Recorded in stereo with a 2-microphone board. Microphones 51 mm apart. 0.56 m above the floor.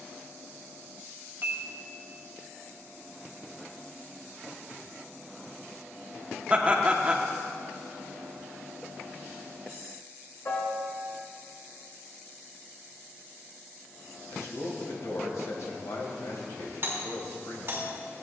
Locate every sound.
1.4 s dishes clattering: 40° right (ahead or behind), 1.9 m
6.5 s laughter: 25° right (ahead or behind), 1.0 m
10.4 s a piano: 55° left (ahead or behind), 1.8 m
14.3 s a man speaking: 75° left (ahead or behind), 2.5 m
16.8 s a doorbell: 50° right (ahead or behind), 2 m